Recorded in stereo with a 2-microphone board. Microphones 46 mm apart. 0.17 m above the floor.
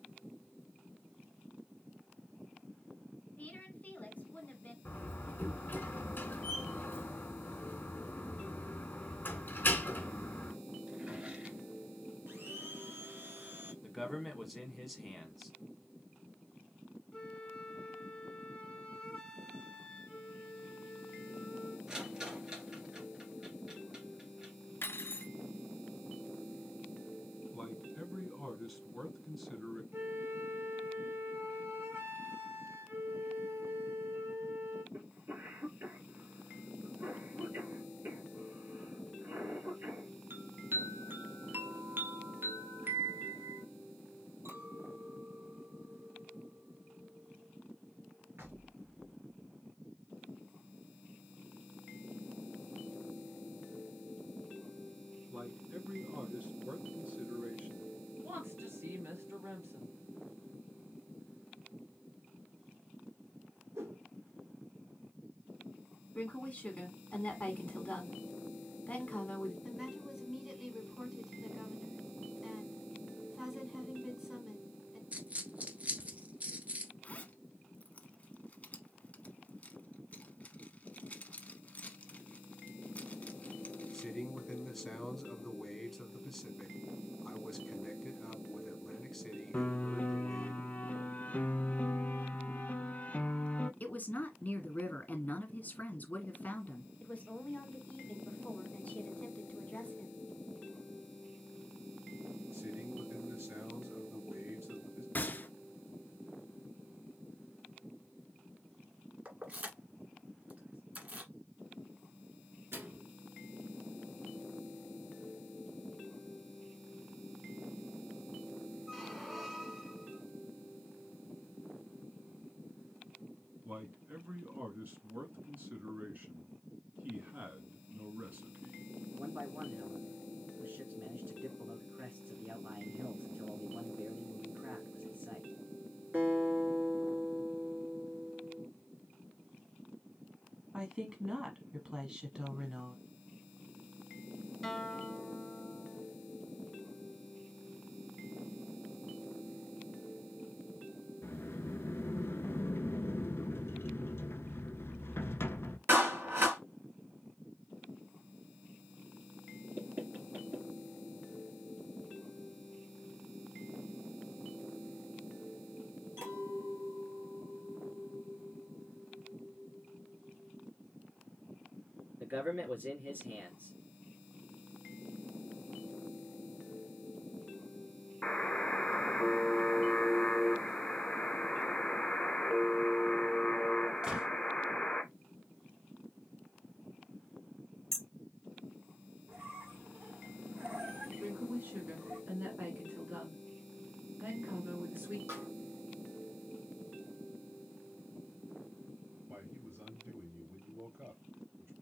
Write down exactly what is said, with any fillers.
Peter and Felix wouldn't have been... The government was in his hands. Like every artist worth considering. Like every artist worth consideration. Wants to see Mister Remsen. Sprinkle with sugar and that bake until done. Then cover with... The matter was immediately reported to the governor, and Fazen having been summoned... Sitting within the sounds of the waves of the Pacific, I was connected up with Atlantic City and It was not near the river, and none of his friends would have found him. It was only on the evening before that she had attempted to address him. Sitting within the sounds of the waves of the Pacific. Like every artist worth consideration, he had no recipe. One by one, however, the ships managed to dip below the crests of the outlying hills until only one barely moving craft was in sight. I think not, replied Chateau Renaud. The government was in his hands. Sprinkle with sugar and let bake until done. Then cover with a sweet... Why, he was undoing you when you woke up.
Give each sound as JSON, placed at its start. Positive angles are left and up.
{"t": 3.4, "sound": "a woman speaking", "side_deg": 35, "distance_m": 1.8}
{"t": 4.8, "sound": "a door slam", "side_deg": 45, "distance_m": 1.5}
{"t": 10.9, "sound": "a drawer", "side_deg": -25, "distance_m": 1.7}
{"t": 12.3, "sound": "a blender", "side_deg": -60, "distance_m": 1.9}
{"t": 13.8, "sound": "a man speaking", "side_deg": 0, "distance_m": 1.4}
{"t": 17.1, "sound": "a flute", "side_deg": 15, "distance_m": 2.0}
{"t": 21.9, "sound": "a rattle", "side_deg": -15, "distance_m": 1.4}
{"t": 24.8, "sound": "cutlery clinking", "side_deg": 60, "distance_m": 1.4}
{"t": 27.5, "sound": "a man speaking", "side_deg": 0, "distance_m": 1.3}
{"t": 29.9, "sound": "a flute", "side_deg": -70, "distance_m": 1.6}
{"t": 34.9, "sound": "a cough", "side_deg": -60, "distance_m": 3.5}
{"t": 40.3, "sound": "a chime", "side_deg": -55, "distance_m": 0.9}
{"t": 44.5, "sound": "a clink", "side_deg": -75, "distance_m": 3.5}
{"t": 48.4, "sound": "knocking", "side_deg": -65, "distance_m": 3.0}
{"t": 55.3, "sound": "a man speaking", "side_deg": -35, "distance_m": 2.0}
{"t": 58.2, "sound": "a woman speaking", "side_deg": -65, "distance_m": 3.5}
{"t": 63.7, "sound": "a whoosh", "side_deg": -80, "distance_m": 1.8}
{"t": 66.2, "sound": "a woman speaking", "side_deg": 30, "distance_m": 1.7}
{"t": 69.6, "sound": "a woman speaking", "side_deg": -15, "distance_m": 1.7}
{"t": 75.1, "sound": "a dropped coin", "side_deg": -35, "distance_m": 0.9}
{"t": 77.0, "sound": "a zipper", "side_deg": 35, "distance_m": 0.8}
{"t": 83.9, "sound": "a man speaking", "side_deg": 5, "distance_m": 1.1}
{"t": 89.5, "sound": "a piano", "side_deg": 30, "distance_m": 0.7}
{"t": 93.8, "sound": "a woman speaking", "side_deg": 40, "distance_m": 1.7}
{"t": 97.0, "sound": "a woman speaking", "side_deg": 35, "distance_m": 1.8}
{"t": 102.5, "sound": "a man speaking", "side_deg": -70, "distance_m": 3.5}
{"t": 105.2, "sound": "a gunshot", "side_deg": 45, "distance_m": 0.7}
{"t": 109.2, "sound": "keys jangling", "side_deg": -35, "distance_m": 1.6}
{"t": 112.7, "sound": "a microwave", "side_deg": -60, "distance_m": 1.9}
{"t": 118.9, "sound": "a squeak", "side_deg": -5, "distance_m": 1.2}
{"t": 123.6, "sound": "a man speaking", "side_deg": -50, "distance_m": 1.7}
{"t": 129.2, "sound": "a man speaking", "side_deg": -50, "distance_m": 2.0}
{"t": 136.1, "sound": "a guitar", "side_deg": -45, "distance_m": 2.5}
{"t": 140.7, "sound": "a woman speaking", "side_deg": -20, "distance_m": 1.0}
{"t": 144.6, "sound": "a guitar", "side_deg": 5, "distance_m": 0.6}
{"t": 151.2, "sound": "a sliding door", "side_deg": 65, "distance_m": 0.5}
{"t": 155.9, "sound": "a clap", "side_deg": -65, "distance_m": 3.0}
{"t": 159.8, "sound": "knocking", "side_deg": -50, "distance_m": 2.5}
{"t": 166.2, "sound": "a clink", "side_deg": -70, "distance_m": 3.0}
{"t": 172.2, "sound": "a man speaking", "side_deg": -45, "distance_m": 2.5}
{"t": 178.2, "sound": "a buzzer", "side_deg": 20, "distance_m": 1.0}
{"t": 184.0, "sound": "a gunshot", "side_deg": -20, "distance_m": 1.5}
{"t": 187.9, "sound": "hammering", "side_deg": 10, "distance_m": 1.0}
{"t": 189.3, "sound": "a squeak", "side_deg": -55, "distance_m": 2.5}
{"t": 191.2, "sound": "a woman speaking", "side_deg": -45, "distance_m": 2.0}
{"t": 195.3, "sound": "a snare drum", "side_deg": -70, "distance_m": 2.5}
{"t": 199.3, "sound": "a man speaking", "side_deg": -65, "distance_m": 4.0}